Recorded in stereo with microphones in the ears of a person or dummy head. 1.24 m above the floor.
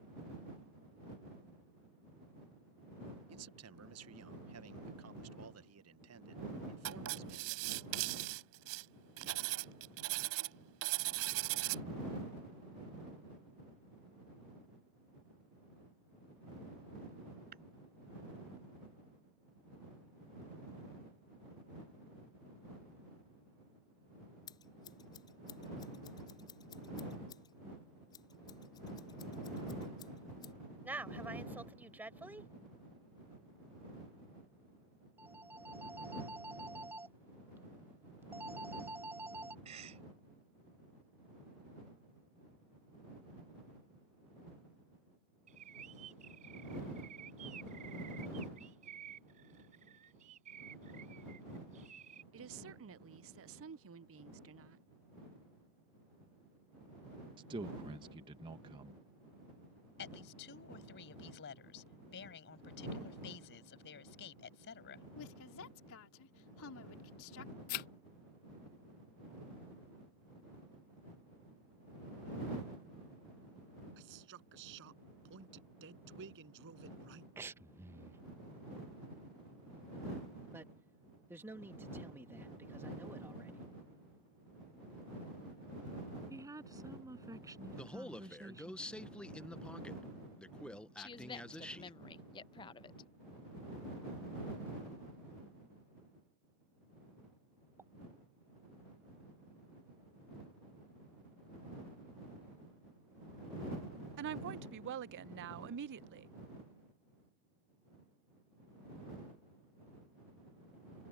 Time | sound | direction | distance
3.3 | a man speaking | 75° right (ahead or behind) | ?
6.8 | writing | 70° right (ahead or behind) | ?
17.5 | tapping | 50° right (ahead or behind) | ?
24.5 | scissors | 25° left (ahead or behind) | ?
30.8 | a woman speaking | 5° right (ahead or behind) | ?
35.2 | a phone ringing | 10° right (ahead or behind) | ?
39.6 | a cough | 35° right (ahead or behind) | ?
45.5 | a bird | 35° right (ahead or behind) | ?
52.3 | a woman speaking | 60° right (ahead or behind) | ?
57.4 | a man speaking | 25° right (ahead or behind) | ?
60.0 | a woman speaking | 60° left (ahead or behind) | ?
65.2 | a woman speaking | 80° left | ?
67.7 | a thud | 35° left (ahead or behind) | ?
74.0 | a man speaking | 60° right (ahead or behind) | ?
77.4 | breathing | 10° right (ahead or behind) | ?
80.5 | a man speaking | 10° right (ahead or behind) | ?
86.3 | a woman speaking | 20° right (ahead or behind) | ?
87.7 | a man speaking | 5° left (ahead or behind) | ?
91.0 | a woman speaking | 25° left (ahead or behind) | ?
97.8 | a pop | 15° right (ahead or behind) | ?
104.2 | a woman speaking | 60° right (ahead or behind) | ?